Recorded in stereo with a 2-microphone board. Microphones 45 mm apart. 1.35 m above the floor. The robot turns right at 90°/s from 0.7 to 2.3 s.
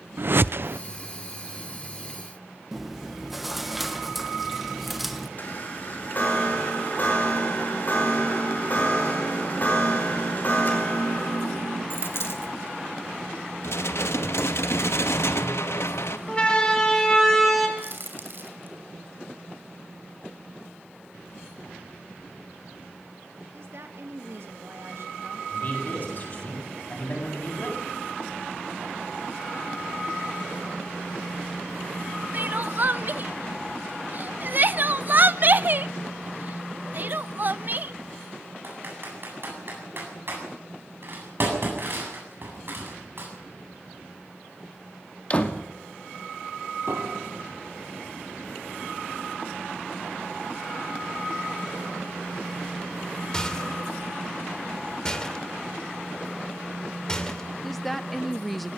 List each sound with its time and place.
0.2 s a whoosh: 55° right (ahead or behind), 0.6 m
2.7 s chewing: 5° right (ahead or behind), 1.3 m
5.4 s a chime: 40° left (ahead or behind), 5 m
11.9 s a dropped coin: 60° left (ahead or behind), 2.5 m
13.6 s dishes clattering: 75° left (ahead or behind), 1.3 m
16.3 s a siren: 25° left (ahead or behind), 4 m; by 17.7 s 5° left (ahead or behind), 4.5 m
17.8 s a crack: 50° right (ahead or behind), 3 m
23.5 s a woman speaking: 65° right (ahead or behind), 2.5 m
25.5 s a man speaking: 40° left (ahead or behind), 9 m
32.3 s crying: 45° right (ahead or behind), 0.6 m
38.6 s typing on a keyboard: 55° right (ahead or behind), 8.5 m
45.3 s a door slam: 30° left (ahead or behind), 2 m
46.9 s a piano: 70° right (ahead or behind), 2 m
53.3 s a rattle: 15° left (ahead or behind), 2 m
57.6 s a woman speaking: 5° left (ahead or behind), 0.6 m